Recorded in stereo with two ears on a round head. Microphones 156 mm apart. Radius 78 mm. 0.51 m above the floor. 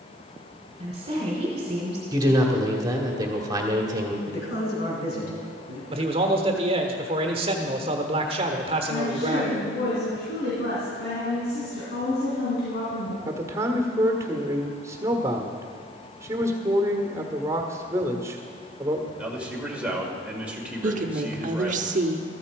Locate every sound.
0.8 s a woman speaking: 40° right (ahead or behind), 2 m
2.1 s a man speaking: 20° right (ahead or behind), 1.6 m
4.3 s a woman speaking: 55° left (ahead or behind), 4.5 m
5.9 s a man speaking: 30° right (ahead or behind), 1.2 m
8.9 s a woman speaking: 70° left (ahead or behind), 4.5 m
13.2 s a man speaking: 15° right (ahead or behind), 1.5 m
19.2 s a man speaking: 5° right (ahead or behind), 2 m
20.8 s a woman speaking: 45° right (ahead or behind), 1.0 m